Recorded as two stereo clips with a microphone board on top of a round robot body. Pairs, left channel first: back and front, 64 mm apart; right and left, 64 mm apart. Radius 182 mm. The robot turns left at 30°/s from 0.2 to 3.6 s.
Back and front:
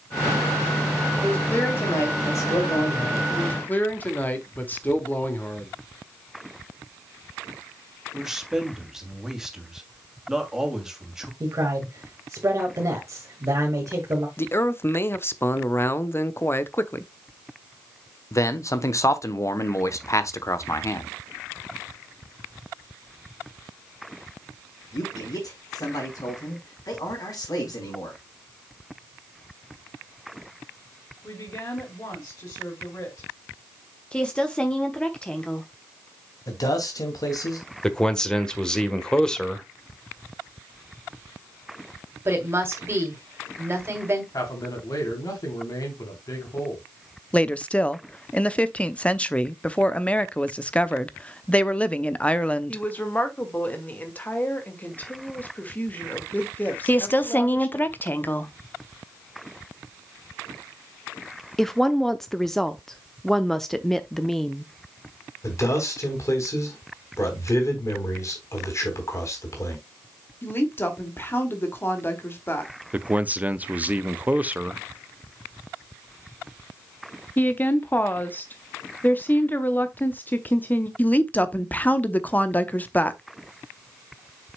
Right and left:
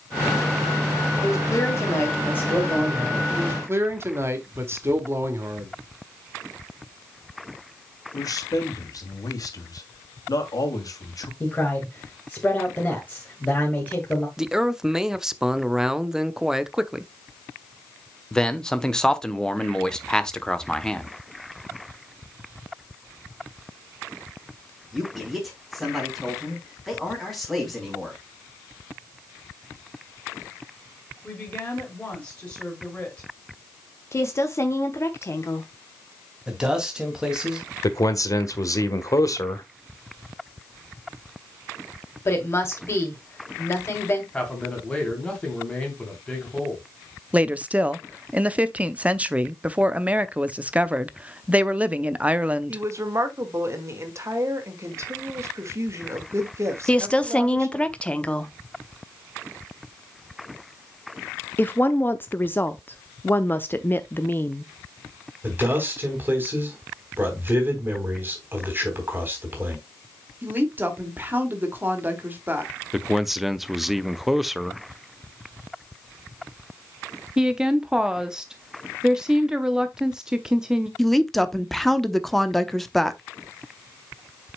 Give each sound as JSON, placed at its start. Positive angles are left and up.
{"t": 1.2, "sound": "a man speaking", "azimuth_deg": -115, "distance_m": 4.5}
{"t": 3.3, "sound": "a man speaking", "azimuth_deg": 135, "distance_m": 2.0}
{"t": 8.1, "sound": "a man speaking", "azimuth_deg": -80, "distance_m": 2.5}
{"t": 11.4, "sound": "a man speaking", "azimuth_deg": -25, "distance_m": 2.0}
{"t": 14.4, "sound": "a man speaking", "azimuth_deg": 165, "distance_m": 1.0}
{"t": 18.3, "sound": "a man speaking", "azimuth_deg": -165, "distance_m": 1.3}
{"t": 24.9, "sound": "a man speaking", "azimuth_deg": 180, "distance_m": 4.5}
{"t": 31.2, "sound": "a woman speaking", "azimuth_deg": -160, "distance_m": 4.5}
{"t": 34.1, "sound": "a woman speaking", "azimuth_deg": -110, "distance_m": 1.3}
{"t": 36.5, "sound": "a man speaking", "azimuth_deg": 170, "distance_m": 3.0}
{"t": 37.8, "sound": "a man speaking", "azimuth_deg": -105, "distance_m": 1.5}
{"t": 42.2, "sound": "a woman speaking", "azimuth_deg": -50, "distance_m": 3.0}
{"t": 44.3, "sound": "a man speaking", "azimuth_deg": -165, "distance_m": 4.0}
{"t": 47.3, "sound": "a woman speaking", "azimuth_deg": 135, "distance_m": 0.9}
{"t": 52.7, "sound": "a woman speaking", "azimuth_deg": 120, "distance_m": 2.0}
{"t": 56.9, "sound": "a woman speaking", "azimuth_deg": -150, "distance_m": 1.2}
{"t": 61.6, "sound": "a woman speaking", "azimuth_deg": -100, "distance_m": 0.9}
{"t": 65.4, "sound": "a man speaking", "azimuth_deg": 145, "distance_m": 4.0}
{"t": 70.4, "sound": "a woman speaking", "azimuth_deg": 140, "distance_m": 2.0}
{"t": 72.9, "sound": "a man speaking", "azimuth_deg": 5, "distance_m": 0.9}
{"t": 77.4, "sound": "a woman speaking", "azimuth_deg": 160, "distance_m": 1.1}
{"t": 81.0, "sound": "a woman speaking", "azimuth_deg": -175, "distance_m": 1.1}